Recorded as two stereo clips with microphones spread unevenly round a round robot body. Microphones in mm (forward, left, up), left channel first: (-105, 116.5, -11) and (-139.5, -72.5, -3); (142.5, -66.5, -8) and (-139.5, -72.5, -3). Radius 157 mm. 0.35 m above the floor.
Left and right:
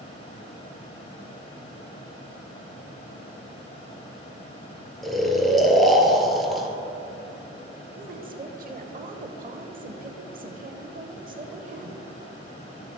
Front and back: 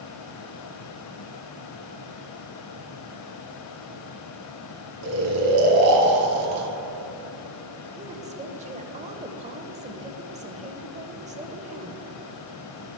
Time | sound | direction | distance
5.0 | snoring | 170° left | 2.0 m
8.0 | a woman speaking | 120° right | 1.2 m